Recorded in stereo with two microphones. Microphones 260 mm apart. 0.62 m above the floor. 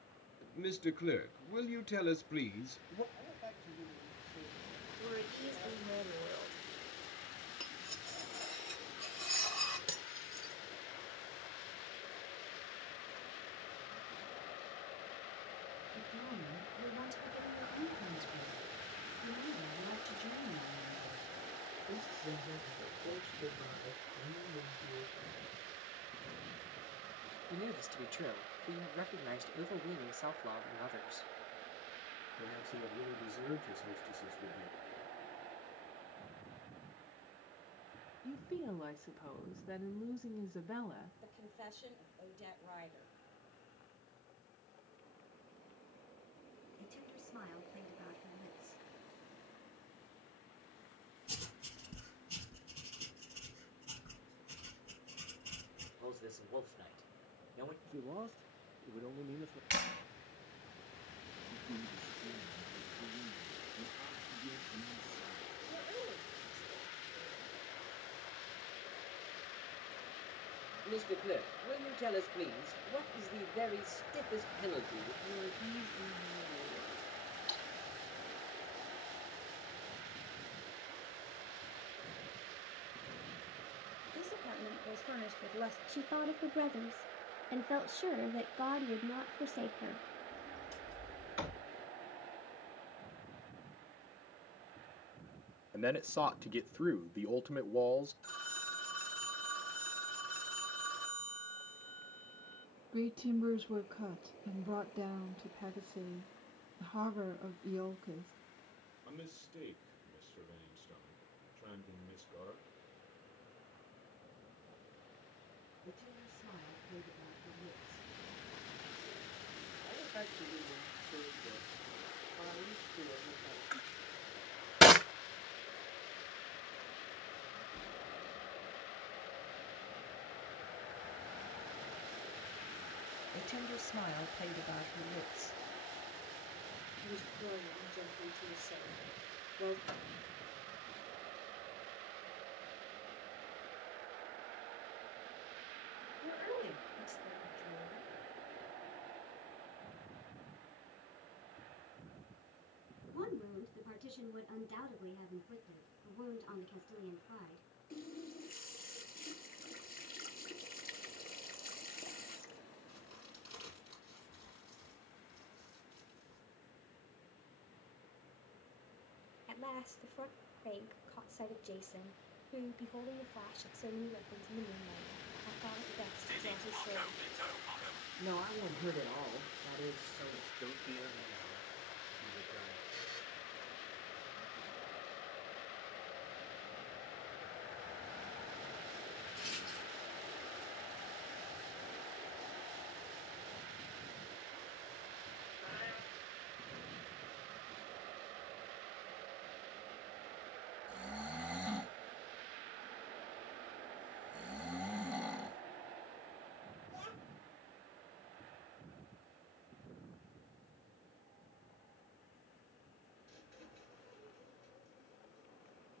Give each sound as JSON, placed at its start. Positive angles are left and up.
{"t": 0.4, "sound": "a man speaking", "side_deg": 40, "distance_m": 0.9}
{"t": 3.1, "sound": "a man speaking", "side_deg": -25, "distance_m": 3.0}
{"t": 5.0, "sound": "a woman speaking", "side_deg": -75, "distance_m": 1.9}
{"t": 7.6, "sound": "cutlery clinking", "side_deg": -75, "distance_m": 1.8}
{"t": 9.9, "sound": "cutlery clinking", "side_deg": -55, "distance_m": 0.9}
{"t": 15.9, "sound": "a woman speaking", "side_deg": -60, "distance_m": 2.5}
{"t": 21.9, "sound": "a man speaking", "side_deg": -85, "distance_m": 7.5}
{"t": 27.5, "sound": "a man speaking", "side_deg": -50, "distance_m": 1.0}
{"t": 32.4, "sound": "a man speaking", "side_deg": -70, "distance_m": 7.0}
{"t": 38.2, "sound": "a woman speaking", "side_deg": 5, "distance_m": 0.9}
{"t": 41.2, "sound": "a woman speaking", "side_deg": -25, "distance_m": 2.5}
{"t": 46.8, "sound": "a woman speaking", "side_deg": -80, "distance_m": 5.5}
{"t": 51.3, "sound": "writing", "side_deg": -55, "distance_m": 3.0}
{"t": 56.0, "sound": "a man speaking", "side_deg": -70, "distance_m": 2.5}
{"t": 57.9, "sound": "a man speaking", "side_deg": -25, "distance_m": 0.6}
{"t": 59.7, "sound": "a clap", "side_deg": -40, "distance_m": 1.2}
{"t": 61.5, "sound": "a man speaking", "side_deg": -20, "distance_m": 1.0}
{"t": 65.7, "sound": "a woman speaking", "side_deg": -25, "distance_m": 2.0}
{"t": 70.8, "sound": "a man speaking", "side_deg": 0, "distance_m": 2.0}
{"t": 75.2, "sound": "a woman speaking", "side_deg": -10, "distance_m": 3.0}
{"t": 77.5, "sound": "a splash", "side_deg": -65, "distance_m": 4.0}
{"t": 84.1, "sound": "a woman speaking", "side_deg": -40, "distance_m": 1.3}
{"t": 85.9, "sound": "a woman speaking", "side_deg": -25, "distance_m": 0.8}
{"t": 90.3, "sound": "a sliding door", "side_deg": -55, "distance_m": 3.5}
{"t": 95.7, "sound": "a man speaking", "side_deg": -10, "distance_m": 0.5}
{"t": 98.2, "sound": "a phone ringing", "side_deg": -55, "distance_m": 1.5}
{"t": 102.9, "sound": "a woman speaking", "side_deg": -20, "distance_m": 0.8}
{"t": 109.0, "sound": "a man speaking", "side_deg": -10, "distance_m": 1.8}
{"t": 115.8, "sound": "a woman speaking", "side_deg": -75, "distance_m": 5.5}
{"t": 119.8, "sound": "a man speaking", "side_deg": -5, "distance_m": 1.9}
{"t": 123.7, "sound": "crushing", "side_deg": 0, "distance_m": 1.3}
{"t": 127.7, "sound": "a splash", "side_deg": 10, "distance_m": 0.9}
{"t": 133.3, "sound": "a woman speaking", "side_deg": 40, "distance_m": 0.8}
{"t": 137.0, "sound": "a woman speaking", "side_deg": -40, "distance_m": 2.5}
{"t": 139.9, "sound": "a microwave", "side_deg": -65, "distance_m": 1.6}
{"t": 146.2, "sound": "a woman speaking", "side_deg": -60, "distance_m": 2.5}
{"t": 153.1, "sound": "a woman speaking", "side_deg": -75, "distance_m": 5.5}
{"t": 157.9, "sound": "a running tap", "side_deg": 35, "distance_m": 0.8}
{"t": 162.9, "sound": "a crack", "side_deg": -85, "distance_m": 5.5}
{"t": 169.5, "sound": "a woman speaking", "side_deg": 20, "distance_m": 1.2}
{"t": 176.3, "sound": "whispering", "side_deg": -10, "distance_m": 0.7}
{"t": 178.2, "sound": "a man speaking", "side_deg": -50, "distance_m": 1.3}
{"t": 180.6, "sound": "a man speaking", "side_deg": -10, "distance_m": 1.6}
{"t": 182.9, "sound": "a buzzer", "side_deg": -60, "distance_m": 2.5}
{"t": 189.4, "sound": "a rattle", "side_deg": -85, "distance_m": 6.0}
{"t": 195.6, "sound": "a cat meowing", "side_deg": -75, "distance_m": 5.5}
{"t": 200.9, "sound": "snoring", "side_deg": -5, "distance_m": 0.8}
{"t": 206.9, "sound": "a child speaking", "side_deg": -30, "distance_m": 2.5}
{"t": 213.2, "sound": "a squeak", "side_deg": -85, "distance_m": 5.5}